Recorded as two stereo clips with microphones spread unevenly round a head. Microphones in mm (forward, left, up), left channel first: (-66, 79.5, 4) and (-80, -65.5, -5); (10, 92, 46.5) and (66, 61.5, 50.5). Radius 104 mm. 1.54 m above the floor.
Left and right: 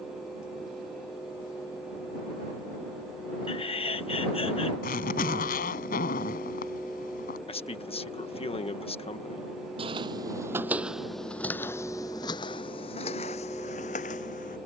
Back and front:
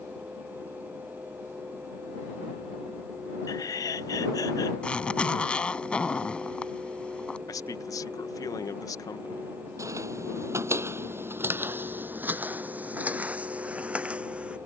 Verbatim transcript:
I speak the secret feeling of this company.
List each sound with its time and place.
3.5 s laughter: 135° left
4.8 s a zipper: 80° left
7.5 s a man speaking: 130° left
9.8 s footsteps: 50° right; by 14.6 s 40° left